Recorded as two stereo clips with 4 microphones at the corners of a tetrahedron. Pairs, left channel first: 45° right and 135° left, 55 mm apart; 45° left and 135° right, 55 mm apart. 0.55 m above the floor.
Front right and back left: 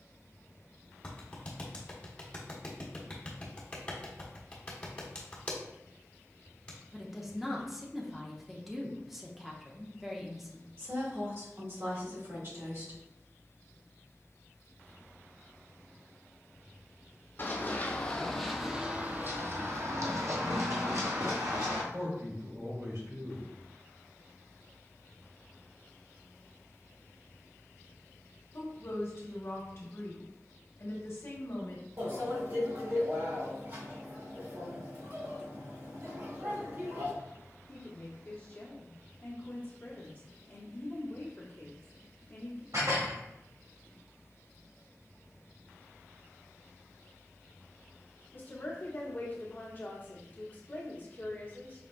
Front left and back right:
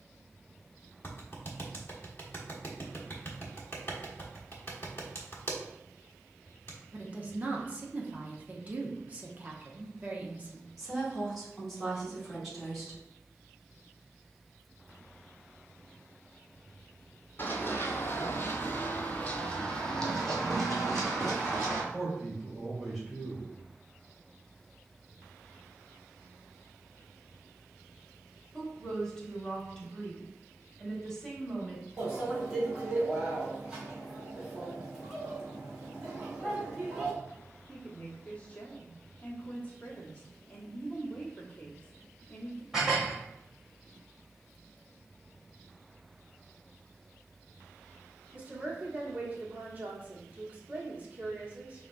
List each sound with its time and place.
1.0 s a clap: 20° left, 1.3 m
6.9 s a woman speaking: 145° right, 0.7 m
10.8 s a woman speaking: 135° left, 1.8 m
17.4 s running footsteps: straight ahead, 1.0 m; by 21.8 s 140° left, 2.0 m
21.9 s a man speaking: 130° left, 2 m
28.5 s a woman speaking: 30° right, 1.1 m
32.0 s a microwave: 150° left, 1.7 m
37.7 s a woman speaking: straight ahead, 1.0 m
42.7 s dishes clattering: 145° left, 1.4 m
48.3 s a woman speaking: 85° right, 1.1 m